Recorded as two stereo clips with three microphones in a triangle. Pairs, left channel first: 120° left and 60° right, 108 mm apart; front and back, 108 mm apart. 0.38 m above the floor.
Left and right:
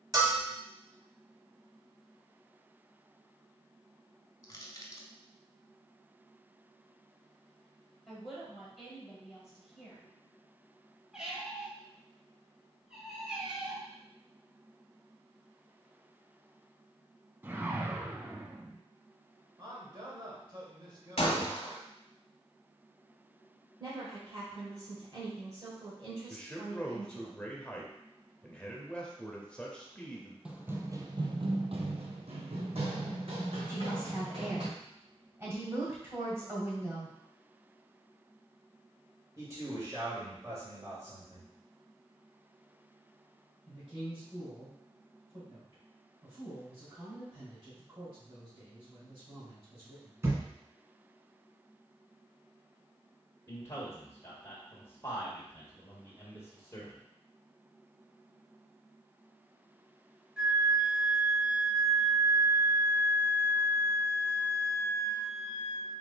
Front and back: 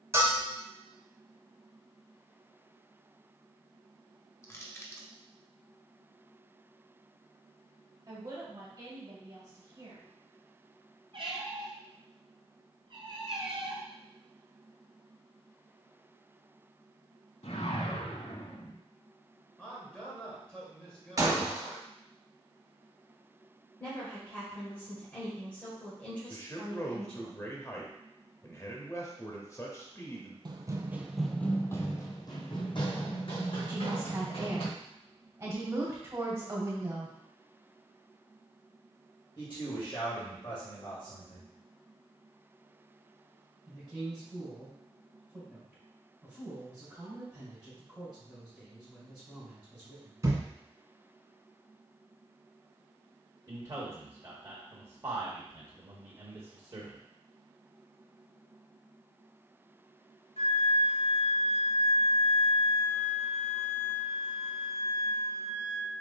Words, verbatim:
I wouldn't want anybody else to hear. I'm done up toting this gun. Never had Catherine listen to anything so full of interest. The ship or rose to a great height and headed westward at such speed that she must have air. And he moved towards a window. He too was shouting and fussing about something. In the king's pool, footnote, a fool was a common appendage of the courts of those days when this romance was written. Intelligence got that from a spy we planted among the embassy servants.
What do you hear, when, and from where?
0.1 s a bell: 115° right, 1.6 m
4.4 s crushing: 60° left, 0.8 m
8.1 s a woman speaking: 145° right, 1.9 m
11.1 s a squeak: 140° right, 1.4 m
17.4 s a whoosh: 10° left, 0.6 m
19.6 s a man speaking: 80° right, 1.7 m
21.2 s breaking glass: 130° left, 1.1 m
23.8 s a woman speaking: 70° right, 1.9 m
26.3 s a man speaking: 45° left, 1.0 m
30.4 s running footsteps: 140° right, 0.7 m; by 34.7 s 30° right, 2.5 m
33.7 s a woman speaking: 120° right, 2 m
39.4 s a man speaking: 10° right, 1.9 m
43.7 s a man speaking: 100° right, 2.5 m
50.2 s a thud: 120° right, 2 m
53.5 s a man speaking: 155° left, 1.1 m
60.4 s a flute: 20° left, 1.3 m